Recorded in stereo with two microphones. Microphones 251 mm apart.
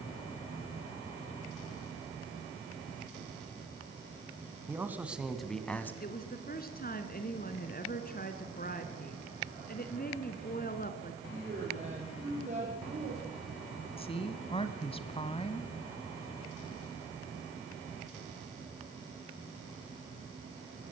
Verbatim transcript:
He also seemed to be asking. It was the first time anyone had ever tried to bribe me, and it made me boil up like... Here, man, quit that fool. See, aren't these fine?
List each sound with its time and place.
4.7 s a man speaking: 10° right (ahead or behind), 2.0 m; by 5.9 s 5° left (ahead or behind), 1.8 m
6.0 s a woman speaking: 35° left (ahead or behind), 2 m
11.3 s a woman speaking: 25° right (ahead or behind), 7 m
14.0 s a woman speaking: 20° left (ahead or behind), 1.3 m